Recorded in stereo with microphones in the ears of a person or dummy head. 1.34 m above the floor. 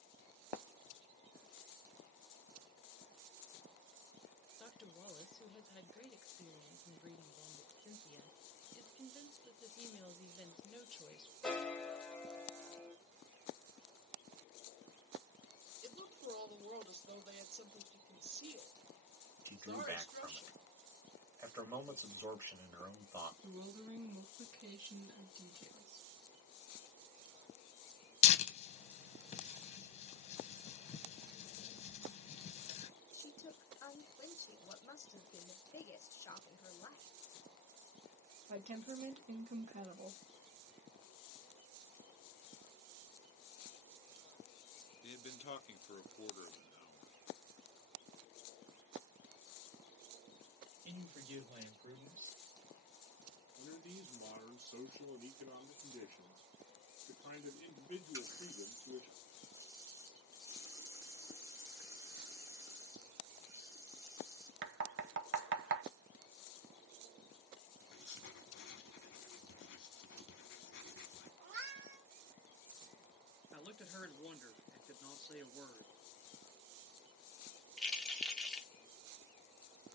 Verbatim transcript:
Doctor Wallace, who has had great experience in breeding Bandit Cynthia, is convinced that the females evince no choice. It looked for all the world as though they had something to conceal. She drew back from it. After a moment's absorption in her own thought. Bewildering multiplication of details. She took unflinching what must have been the biggest shock in her life. By temperament incompatible. They had been talking for a quarter of an hour. Can you forgive my imprudence? Under these modern social and economic conditions, the kind of individual freedom to which I looked at her in wonder and could not say a word.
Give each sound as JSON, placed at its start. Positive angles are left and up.
{"t": 4.6, "sound": "a woman speaking", "side_deg": 0, "distance_m": 1.0}
{"t": 11.4, "sound": "a piano", "side_deg": 5, "distance_m": 0.6}
{"t": 15.8, "sound": "a woman speaking", "side_deg": -65, "distance_m": 2.0}
{"t": 19.4, "sound": "a man speaking", "side_deg": -20, "distance_m": 2.0}
{"t": 23.4, "sound": "a woman speaking", "side_deg": -65, "distance_m": 2.5}
{"t": 28.2, "sound": "tearing paper", "side_deg": 35, "distance_m": 0.9}
{"t": 33.1, "sound": "a woman speaking", "side_deg": 15, "distance_m": 1.0}
{"t": 38.5, "sound": "a woman speaking", "side_deg": -35, "distance_m": 0.8}
{"t": 45.0, "sound": "a man speaking", "side_deg": 35, "distance_m": 0.5}
{"t": 50.9, "sound": "a man speaking", "side_deg": -55, "distance_m": 2.5}
{"t": 53.6, "sound": "a man speaking", "side_deg": -55, "distance_m": 1.7}
{"t": 58.1, "sound": "a running tap", "side_deg": -15, "distance_m": 0.6}
{"t": 64.6, "sound": "knocking", "side_deg": -75, "distance_m": 0.6}
{"t": 67.9, "sound": "writing", "side_deg": 60, "distance_m": 1.1}
{"t": 71.4, "sound": "a cat meowing", "side_deg": -60, "distance_m": 0.9}
{"t": 73.5, "sound": "a man speaking", "side_deg": -5, "distance_m": 1.7}
{"t": 77.8, "sound": "keys jangling", "side_deg": 0, "distance_m": 0.7}